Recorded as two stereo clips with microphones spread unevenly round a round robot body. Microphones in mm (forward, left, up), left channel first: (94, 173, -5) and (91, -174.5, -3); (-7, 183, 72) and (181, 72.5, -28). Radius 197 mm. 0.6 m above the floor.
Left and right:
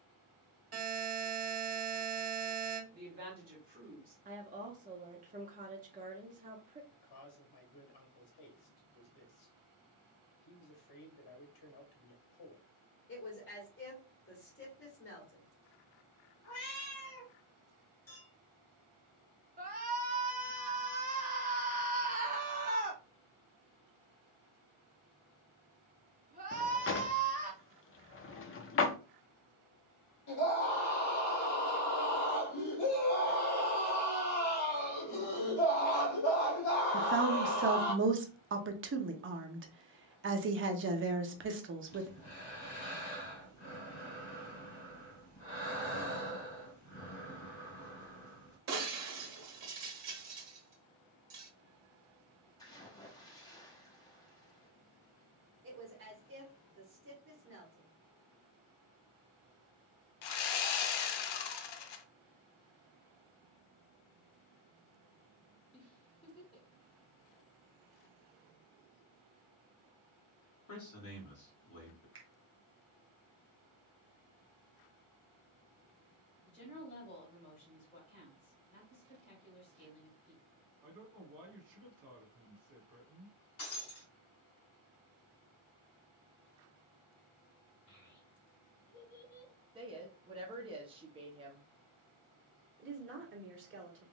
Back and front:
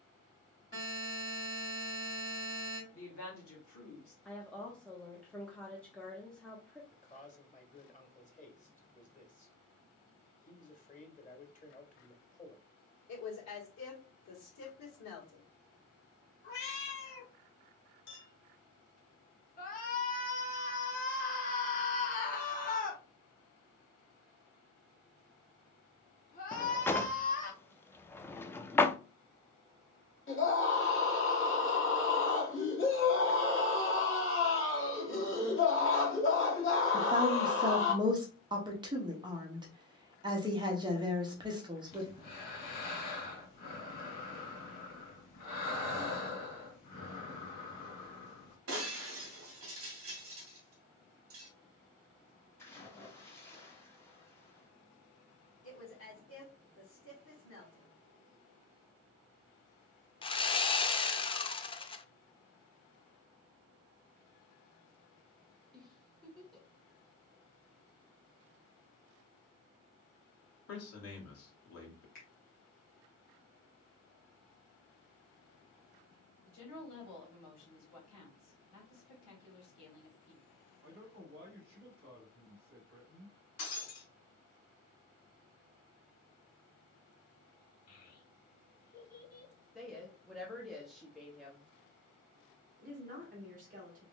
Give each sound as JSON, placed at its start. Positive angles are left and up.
{"t": 0.7, "sound": "a buzzer", "azimuth_deg": -130, "distance_m": 1.7}
{"t": 2.9, "sound": "a woman speaking", "azimuth_deg": -155, "distance_m": 1.4}
{"t": 4.2, "sound": "a woman speaking", "azimuth_deg": -60, "distance_m": 0.6}
{"t": 6.9, "sound": "a man speaking", "azimuth_deg": 85, "distance_m": 1.8}
{"t": 13.1, "sound": "a woman speaking", "azimuth_deg": 150, "distance_m": 1.9}
{"t": 16.4, "sound": "a cat meowing", "azimuth_deg": 130, "distance_m": 1.5}
{"t": 18.1, "sound": "a clink", "azimuth_deg": 170, "distance_m": 0.9}
{"t": 19.6, "sound": "a shout", "azimuth_deg": -140, "distance_m": 0.6}
{"t": 26.5, "sound": "a drawer", "azimuth_deg": 45, "distance_m": 0.5}
{"t": 30.3, "sound": "a scream", "azimuth_deg": 105, "distance_m": 1.7}
{"t": 36.9, "sound": "a woman speaking", "azimuth_deg": -50, "distance_m": 0.8}
{"t": 41.9, "sound": "breathing", "azimuth_deg": 150, "distance_m": 2.5}
{"t": 48.7, "sound": "breaking glass", "azimuth_deg": -60, "distance_m": 1.4}
{"t": 52.6, "sound": "a splash", "azimuth_deg": 25, "distance_m": 1.2}
{"t": 55.6, "sound": "a woman speaking", "azimuth_deg": -150, "distance_m": 1.3}
{"t": 60.2, "sound": "sawing", "azimuth_deg": 80, "distance_m": 0.6}
{"t": 65.7, "sound": "a giggle", "azimuth_deg": 25, "distance_m": 1.3}
{"t": 70.7, "sound": "a man speaking", "azimuth_deg": 130, "distance_m": 1.7}
{"t": 72.2, "sound": "a finger snap", "azimuth_deg": -140, "distance_m": 0.8}
{"t": 76.5, "sound": "a woman speaking", "azimuth_deg": 160, "distance_m": 2.0}
{"t": 80.8, "sound": "a man speaking", "azimuth_deg": -100, "distance_m": 2.0}
{"t": 83.6, "sound": "breaking glass", "azimuth_deg": 145, "distance_m": 2.0}
{"t": 87.9, "sound": "a child speaking", "azimuth_deg": 155, "distance_m": 2.0}
{"t": 89.8, "sound": "a woman speaking", "azimuth_deg": -35, "distance_m": 0.8}
{"t": 92.8, "sound": "a woman speaking", "azimuth_deg": -40, "distance_m": 1.4}